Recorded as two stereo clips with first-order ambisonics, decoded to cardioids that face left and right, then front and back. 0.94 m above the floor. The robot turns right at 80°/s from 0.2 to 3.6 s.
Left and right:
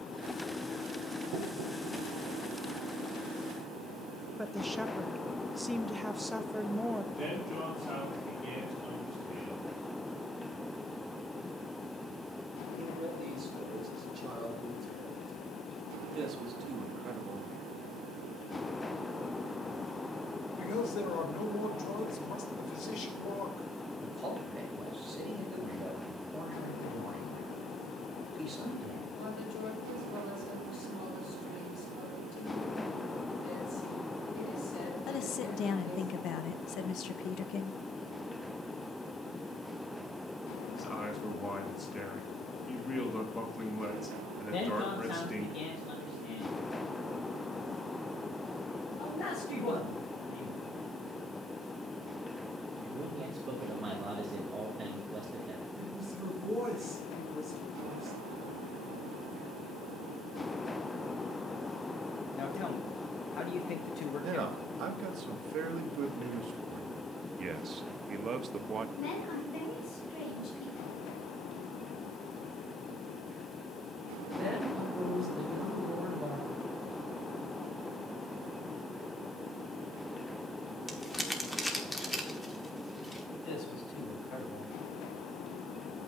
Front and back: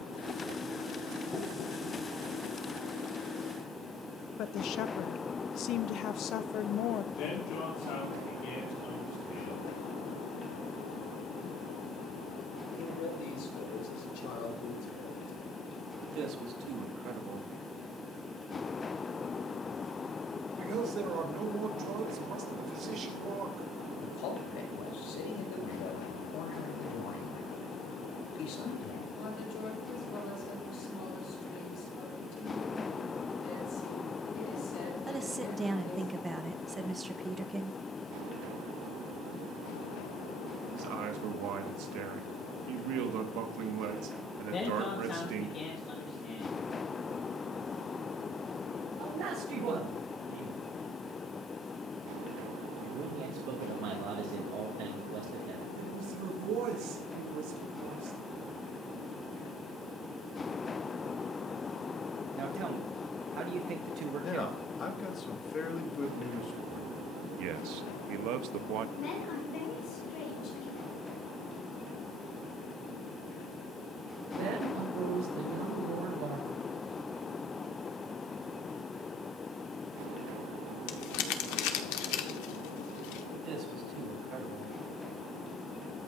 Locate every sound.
1.3 s knocking: 80° right, 4.5 m; by 2.0 s 25° right, 4.5 m
4.4 s a woman speaking: straight ahead, 0.6 m
7.2 s a man speaking: 15° left, 6.5 m
12.7 s a man speaking: 10° right, 4 m
16.0 s a man speaking: 145° right, 1.7 m
20.6 s a man speaking: 130° left, 3 m
24.0 s a man speaking: straight ahead, 4.5 m
29.1 s a woman speaking: 40° left, 7 m
35.1 s a woman speaking: 110° left, 0.8 m
40.7 s a man speaking: 170° left, 1.4 m
44.5 s a man speaking: 50° left, 1.5 m
49.0 s a man speaking: 145° left, 5 m
52.8 s a man speaking: 160° right, 2.0 m
55.8 s a woman speaking: 175° left, 6 m
62.4 s a man speaking: 135° left, 1.0 m
64.2 s a man speaking: 55° right, 1.6 m
67.4 s a man speaking: 155° right, 0.8 m
69.0 s a woman speaking: 40° left, 3.5 m
74.3 s a woman speaking: 175° right, 5 m
80.9 s crumpling: 5° left, 1.3 m
83.3 s a man speaking: 125° left, 8 m